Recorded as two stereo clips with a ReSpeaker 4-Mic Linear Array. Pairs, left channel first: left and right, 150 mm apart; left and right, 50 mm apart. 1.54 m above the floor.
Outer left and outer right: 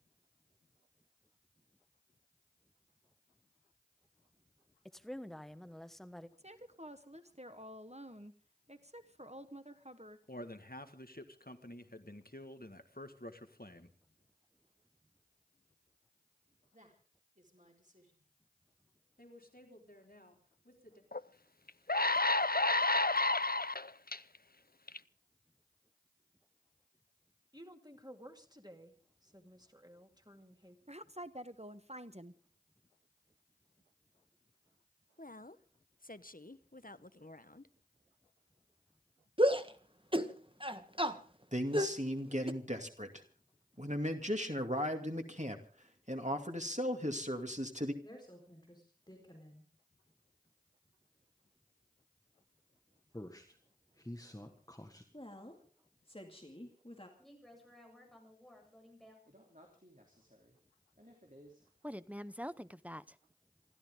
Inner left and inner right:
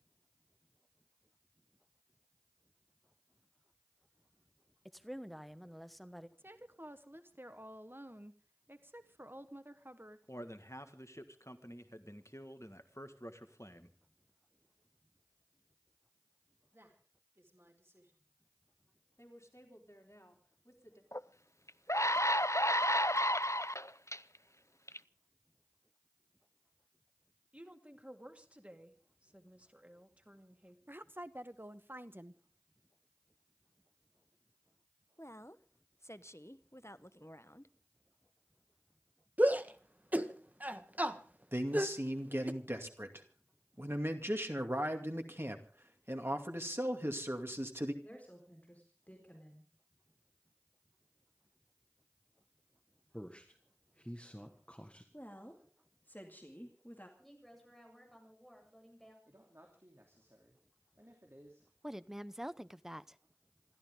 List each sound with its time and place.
4.8 s a woman speaking: 5° left (ahead or behind), 1.1 m
6.4 s a woman speaking: 45° right (ahead or behind), 1.2 m
10.3 s a man speaking: 85° left, 1.6 m
16.7 s a woman speaking: 60° right (ahead or behind), 5 m
19.2 s a woman speaking: 85° left, 4.5 m
21.1 s a scream: 85° left, 0.6 m
27.5 s a woman speaking: 25° right (ahead or behind), 2 m
30.9 s a woman speaking: 45° right (ahead or behind), 1.0 m
35.2 s a woman speaking: 70° left (ahead or behind), 0.9 m
39.4 s a shout: 35° right (ahead or behind), 1.4 m
41.5 s a man speaking: 50° right (ahead or behind), 2.5 m
48.0 s a woman speaking: 30° left (ahead or behind), 4 m
53.1 s a man speaking: 25° left (ahead or behind), 1.6 m
55.1 s a woman speaking: 40° left (ahead or behind), 2 m
57.2 s a woman speaking: centre (ahead or behind), 7.5 m
59.3 s a man speaking: 60° right (ahead or behind), 3 m
61.8 s a woman speaking: 10° right (ahead or behind), 0.6 m